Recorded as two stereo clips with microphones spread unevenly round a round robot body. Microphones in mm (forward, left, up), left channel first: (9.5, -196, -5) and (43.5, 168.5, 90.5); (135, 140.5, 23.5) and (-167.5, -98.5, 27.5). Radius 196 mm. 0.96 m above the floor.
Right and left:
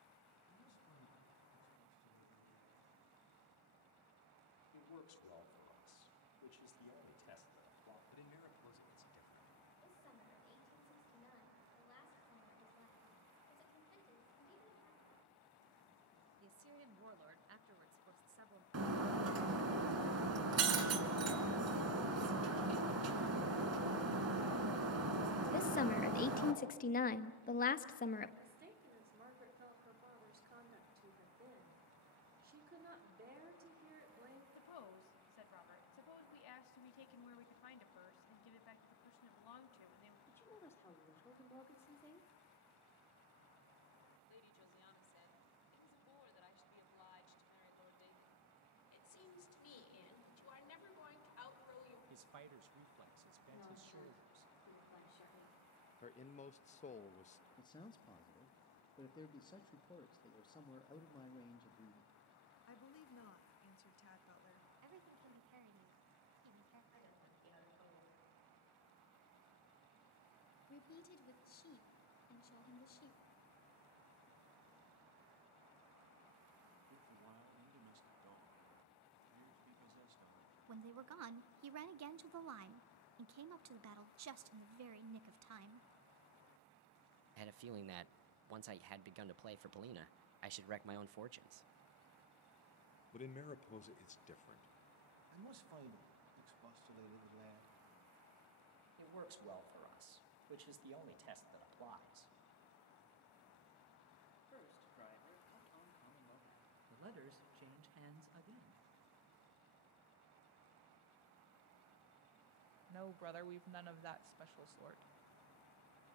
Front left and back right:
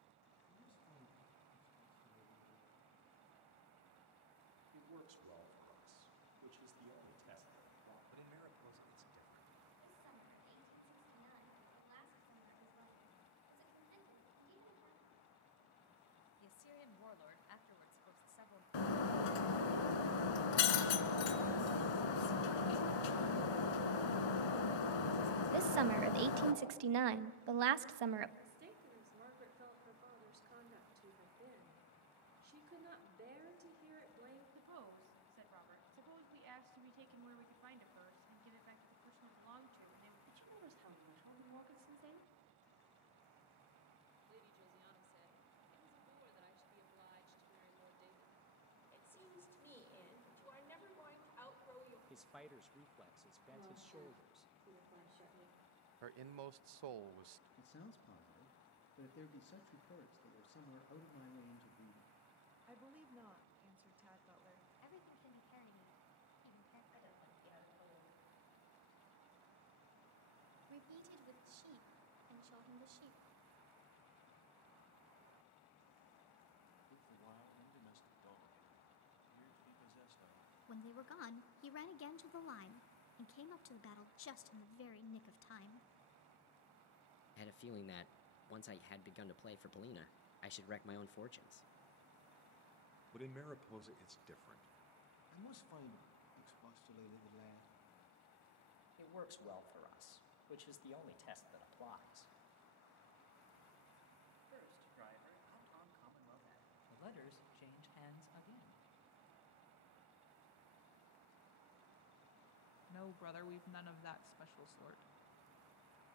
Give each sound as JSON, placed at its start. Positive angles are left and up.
{"t": 0.5, "sound": "a man speaking", "azimuth_deg": -40, "distance_m": 8.0}
{"t": 4.7, "sound": "a man speaking", "azimuth_deg": -105, "distance_m": 2.5}
{"t": 8.1, "sound": "a man speaking", "azimuth_deg": -125, "distance_m": 2.0}
{"t": 9.8, "sound": "a woman speaking", "azimuth_deg": 175, "distance_m": 4.5}
{"t": 16.4, "sound": "a woman speaking", "azimuth_deg": 30, "distance_m": 1.3}
{"t": 18.7, "sound": "breaking glass", "azimuth_deg": 45, "distance_m": 2.0}
{"t": 25.5, "sound": "a woman speaking", "azimuth_deg": -155, "distance_m": 1.2}
{"t": 28.4, "sound": "a woman speaking", "azimuth_deg": 155, "distance_m": 3.0}
{"t": 34.5, "sound": "a woman speaking", "azimuth_deg": -100, "distance_m": 1.7}
{"t": 40.3, "sound": "a woman speaking", "azimuth_deg": 180, "distance_m": 2.0}
{"t": 44.3, "sound": "a woman speaking", "azimuth_deg": -75, "distance_m": 2.5}
{"t": 48.9, "sound": "a woman speaking", "azimuth_deg": -45, "distance_m": 4.0}
{"t": 52.1, "sound": "a man speaking", "azimuth_deg": 130, "distance_m": 0.7}
{"t": 53.5, "sound": "a woman speaking", "azimuth_deg": -70, "distance_m": 2.5}
{"t": 56.0, "sound": "a man speaking", "azimuth_deg": -160, "distance_m": 0.7}
{"t": 57.6, "sound": "a man speaking", "azimuth_deg": -25, "distance_m": 1.3}
{"t": 62.6, "sound": "a woman speaking", "azimuth_deg": -55, "distance_m": 1.8}
{"t": 64.8, "sound": "a woman speaking", "azimuth_deg": 45, "distance_m": 1.1}
{"t": 66.9, "sound": "a woman speaking", "azimuth_deg": 55, "distance_m": 5.5}
{"t": 70.7, "sound": "a woman speaking", "azimuth_deg": -155, "distance_m": 2.0}
{"t": 76.9, "sound": "a man speaking", "azimuth_deg": 45, "distance_m": 1.7}
{"t": 80.7, "sound": "a woman speaking", "azimuth_deg": 50, "distance_m": 0.6}
{"t": 87.4, "sound": "a man speaking", "azimuth_deg": 85, "distance_m": 0.6}
{"t": 93.1, "sound": "a man speaking", "azimuth_deg": -50, "distance_m": 1.0}
{"t": 95.3, "sound": "a man speaking", "azimuth_deg": 70, "distance_m": 1.5}
{"t": 99.0, "sound": "a man speaking", "azimuth_deg": 55, "distance_m": 1.8}
{"t": 104.5, "sound": "a man speaking", "azimuth_deg": -165, "distance_m": 2.5}
{"t": 106.9, "sound": "a man speaking", "azimuth_deg": 25, "distance_m": 1.5}
{"t": 112.9, "sound": "a woman speaking", "azimuth_deg": 85, "distance_m": 0.7}